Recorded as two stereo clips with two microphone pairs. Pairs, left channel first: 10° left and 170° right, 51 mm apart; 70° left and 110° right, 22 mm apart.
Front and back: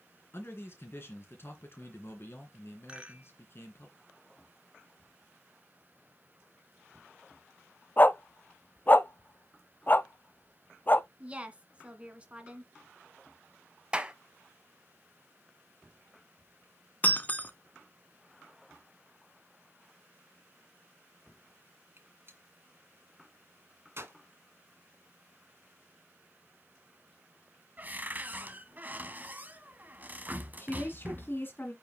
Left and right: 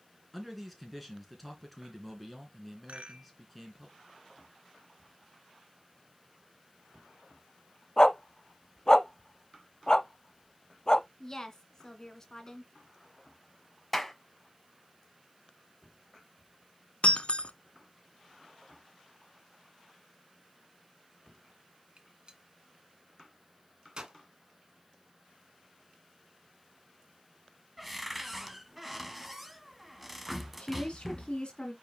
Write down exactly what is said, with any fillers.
Under these conditions, the talk between de Morbihan and the Americans became public. Yes, Sylvia responded. She raised her keys from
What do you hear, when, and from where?
0.3 s a man speaking: 20° right, 3 m
2.9 s a rattle: 110° right, 1.2 m
8.0 s a dog barking: 35° left, 0.5 m
11.2 s a woman speaking: 125° left, 1.6 m
13.9 s a clap: 135° left, 0.9 m
17.0 s breaking glass: 60° left, 0.8 m
22.0 s a gunshot: 160° right, 1.8 m
27.8 s a cupboard door: 160° left, 1.0 m
30.6 s a woman speaking: 40° left, 1.8 m